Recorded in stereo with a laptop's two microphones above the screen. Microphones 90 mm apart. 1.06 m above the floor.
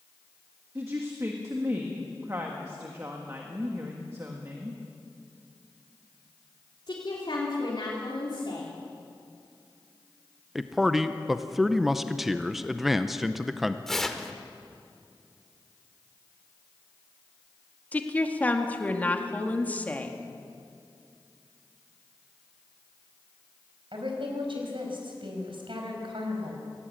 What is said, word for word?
"Did you speak to me?" cried Mister John Knighton, hearing his own name. "Take your fan to an apple and stay." A party of thirty musketeers advanced into the country. Stick your thumb through a knothole and say, "Everything which exists being the scattered carnival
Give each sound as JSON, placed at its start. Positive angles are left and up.
{"t": 0.8, "sound": "a woman speaking", "side_deg": -30, "distance_m": 1.4}
{"t": 6.9, "sound": "a woman speaking", "side_deg": 60, "distance_m": 3.0}
{"t": 10.6, "sound": "a man speaking", "side_deg": 0, "distance_m": 0.6}
{"t": 13.9, "sound": "tearing paper", "side_deg": 5, "distance_m": 1.0}
{"t": 17.9, "sound": "a woman speaking", "side_deg": 20, "distance_m": 2.0}
{"t": 23.9, "sound": "a woman speaking", "side_deg": -75, "distance_m": 5.0}